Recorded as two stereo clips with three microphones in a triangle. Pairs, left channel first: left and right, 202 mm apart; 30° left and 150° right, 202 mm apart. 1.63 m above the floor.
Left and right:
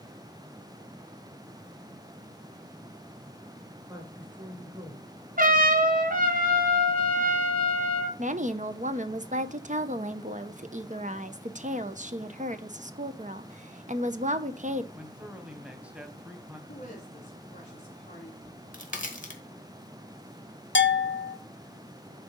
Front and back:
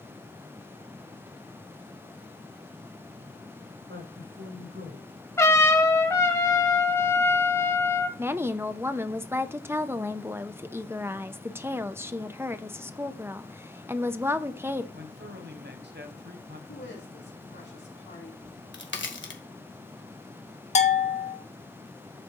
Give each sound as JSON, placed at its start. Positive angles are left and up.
{"t": 3.9, "sound": "a woman speaking", "azimuth_deg": -155, "distance_m": 3.5}
{"t": 5.4, "sound": "a trumpet", "azimuth_deg": -45, "distance_m": 1.2}
{"t": 8.2, "sound": "a woman speaking", "azimuth_deg": -75, "distance_m": 0.7}
{"t": 14.9, "sound": "a man speaking", "azimuth_deg": -175, "distance_m": 1.3}
{"t": 16.7, "sound": "a woman speaking", "azimuth_deg": 45, "distance_m": 2.5}
{"t": 18.4, "sound": "a crack", "azimuth_deg": 45, "distance_m": 1.6}
{"t": 20.8, "sound": "a bell", "azimuth_deg": 80, "distance_m": 0.7}